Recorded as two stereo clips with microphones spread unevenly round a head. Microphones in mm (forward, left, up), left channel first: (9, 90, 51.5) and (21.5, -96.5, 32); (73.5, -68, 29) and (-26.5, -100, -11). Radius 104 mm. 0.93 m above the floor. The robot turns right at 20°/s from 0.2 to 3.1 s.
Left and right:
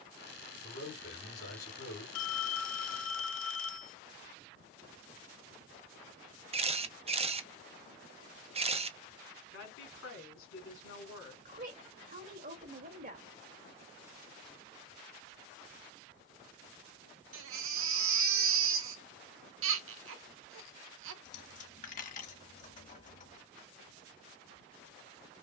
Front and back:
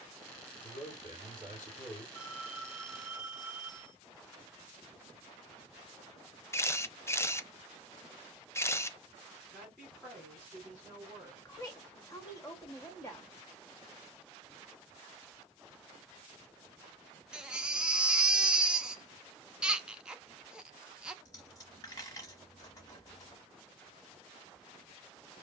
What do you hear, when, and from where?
0.6 s a man speaking: 30° left, 3 m; by 2.0 s 60° left, 3 m
2.1 s a phone ringing: 95° left, 0.6 m; by 4.0 s 115° left, 0.6 m
6.5 s a camera shutter: 65° right, 0.7 m
9.5 s a woman speaking: 110° left, 3 m
11.4 s a woman speaking: 50° right, 1.9 m
17.3 s a baby crying: 80° right, 0.9 m
21.2 s a dropped coin: 55° left, 1.2 m